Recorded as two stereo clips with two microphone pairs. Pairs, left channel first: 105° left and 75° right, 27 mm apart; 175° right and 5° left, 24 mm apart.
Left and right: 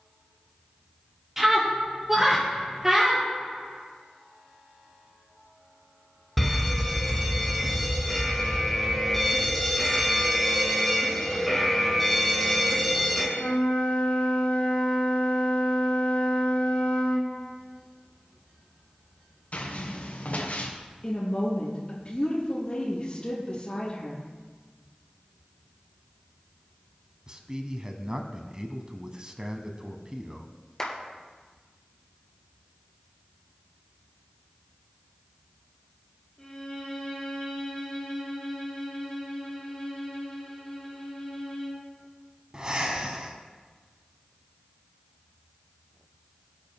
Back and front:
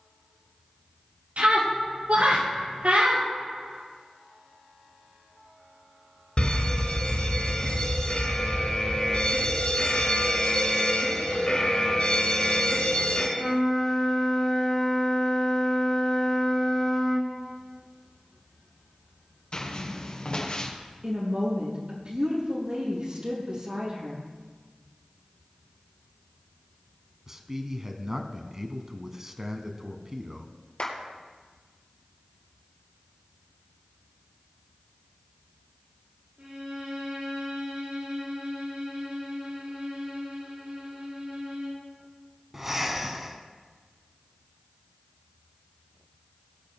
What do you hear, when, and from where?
1.4 s a scream: straight ahead, 6 m; by 3.2 s 5° right, 4.5 m
6.4 s a fire alarm: 175° right, 3 m
13.4 s a flute: 120° left, 3 m
19.5 s footsteps: 130° left, 5 m
21.0 s a woman speaking: 45° left, 4.5 m
27.3 s a man speaking: 50° right, 1.1 m
30.8 s a clap: 170° left, 3 m
36.4 s a violin: 35° left, 6.5 m
42.5 s breathing: 60° right, 1.4 m